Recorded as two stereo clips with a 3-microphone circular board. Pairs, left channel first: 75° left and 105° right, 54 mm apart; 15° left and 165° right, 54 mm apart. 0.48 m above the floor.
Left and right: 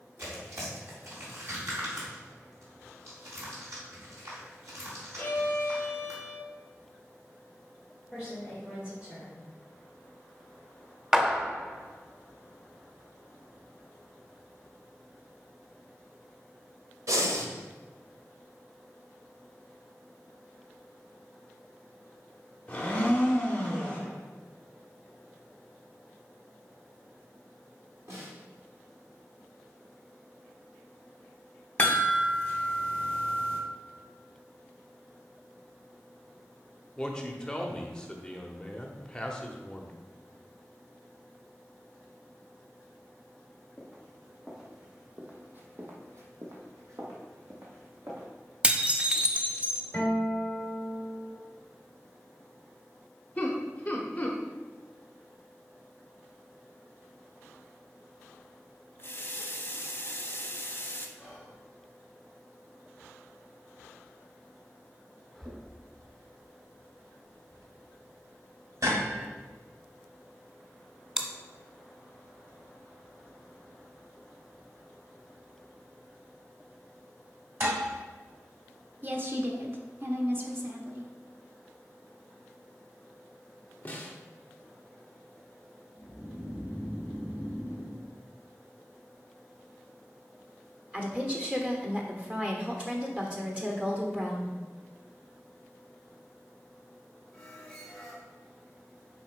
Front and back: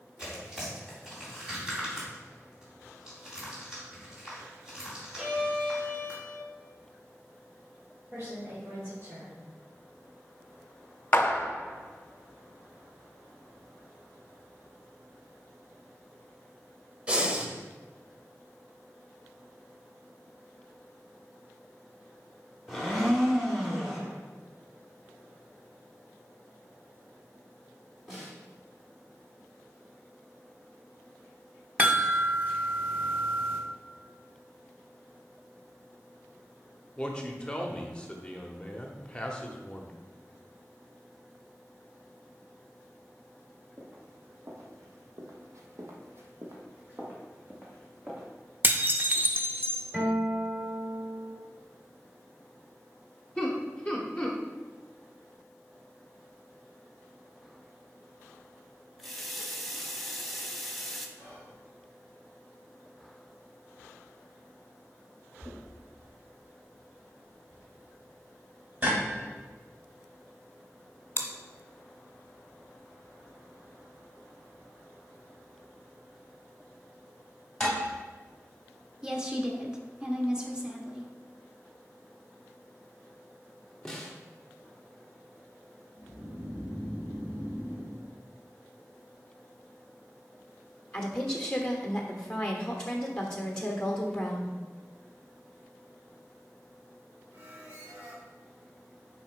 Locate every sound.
0.2 s tearing paper: 90° right, 3 m
5.2 s a violin: 125° left, 2.5 m
8.1 s a woman speaking: 170° right, 2 m
11.1 s a clap: 25° right, 0.8 m
17.1 s breathing: 95° right, 0.7 m
22.7 s a blender: 110° left, 1.4 m
28.1 s a snare drum: 85° right, 3 m
31.8 s a chime: 130° left, 2 m
37.0 s a man speaking: 35° left, 0.8 m
43.8 s footsteps: 155° left, 2 m; by 48.3 s 90° right, 2.5 m
48.6 s dishes clattering: 160° right, 0.6 m
49.9 s a guitar: 135° left, 3 m
53.4 s laughter: 70° left, 0.9 m
59.0 s a running tap: 100° left, 0.8 m
61.2 s whispering: 160° left, 3 m
65.4 s knocking: 105° right, 1.7 m
71.2 s chewing: 30° right, 1.0 m
77.6 s dishes clattering: 60° right, 1.7 m
79.0 s a woman speaking: 95° right, 0.9 m
83.8 s a snare drum: 85° left, 0.9 m
86.0 s snoring: 170° right, 3 m
90.9 s a woman speaking: 50° right, 1.0 m
97.3 s a squeak: 155° left, 1.7 m